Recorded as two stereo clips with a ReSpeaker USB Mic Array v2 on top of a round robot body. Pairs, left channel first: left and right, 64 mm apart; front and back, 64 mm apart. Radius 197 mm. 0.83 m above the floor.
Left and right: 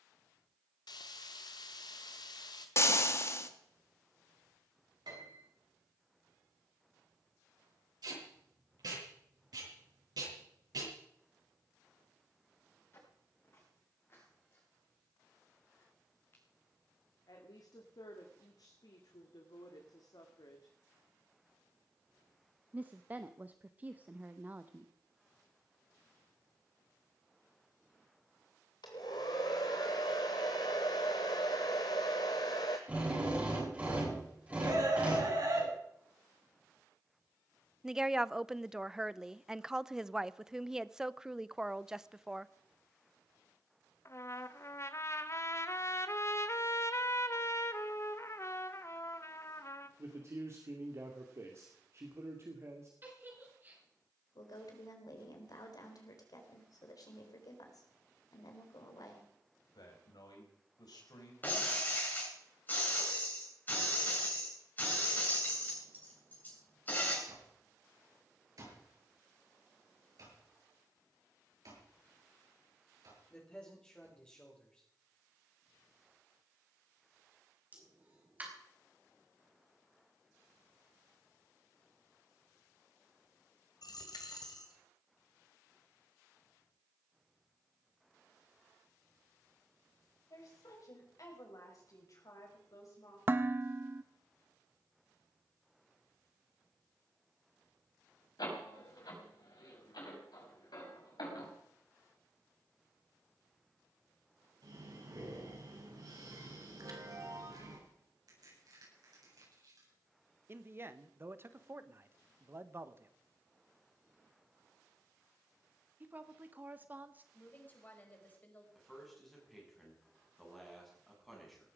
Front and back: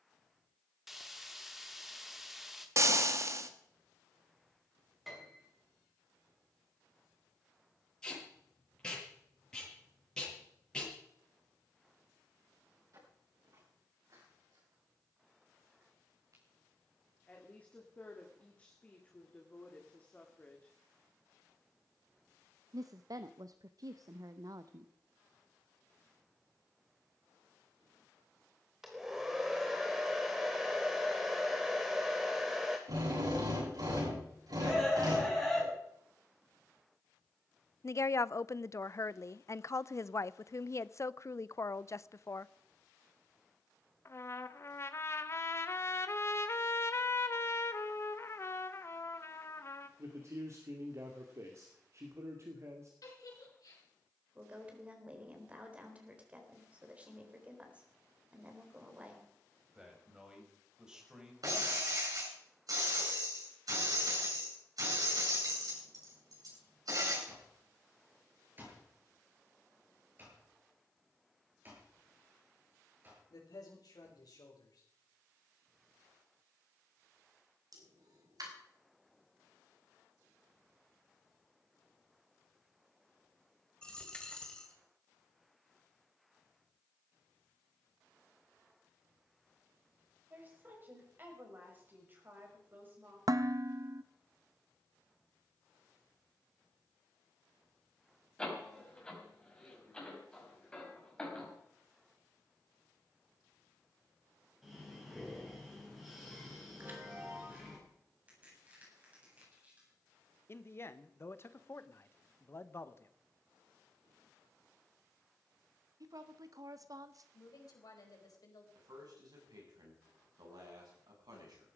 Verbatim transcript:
At least a third of each speech was devoted to suffrage. Missus Bennet was profuse in her acknowledgment. Negeryov opened the door hurriedly and called to his wife, with whom he had so cruelly quarreled just before. With the tears streaming down her face, she put her two hands. We'll go to the young lady and bow down to her together, so that she may forgive us, and then we'll go away. That night, the stream... The peasant shrugged his shoulders. There's such an everlasting tribe of those moths. In the end, though it took a fortnight, Blood bubbled him. He probably corresponds. Moving to one end of the spindle. The first is a patron, the last a punisher.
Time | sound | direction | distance
0.9 | frying | 95° left | 0.7 m
2.8 | frying | 140° left | 1.5 m
5.1 | a piano | 90° right | 7 m
8.0 | tape being pulled | 75° right | 9 m
12.9 | footsteps | 145° left | 8.5 m
17.3 | a woman speaking | 70° left | 2 m
22.7 | a woman speaking | 155° right | 0.9 m
28.8 | a hair dryer | 100° left | 0.6 m
32.9 | a drill | 160° right | 9 m
34.6 | a scream | 90° right | 9 m
37.8 | a woman speaking | 10° right | 0.7 m
44.0 | a trumpet | 50° left | 1.2 m
50.0 | a man speaking | 135° right | 2.5 m
53.0 | a giggle | 30° right | 5 m
54.4 | a woman speaking | 110° left | 4 m
59.8 | a man speaking | 100° left | 4.5 m
61.4 | breaking glass | 155° left | 8.5 m
67.3 | an alarm clock | 120° right | 9.5 m
73.3 | a man speaking | 20° left | 4.5 m
77.7 | a pop | 155° right | 4.5 m
83.8 | a dropped coin | 75° left | 1.9 m
90.3 | a woman speaking | 120° left | 6.5 m
93.3 | dishes clattering | 145° right | 0.7 m
98.4 | a door slam | 80° left | 5 m
104.6 | breathing | 90° right | 8 m
106.8 | a chime | 120° right | 3 m
108.3 | a crack | 110° right | 9 m
110.5 | a man speaking | 40° right | 1.3 m
116.0 | a woman speaking | 150° right | 1.6 m
117.3 | a woman speaking | 25° left | 4.5 m
118.8 | a man speaking | straight behind | 7.5 m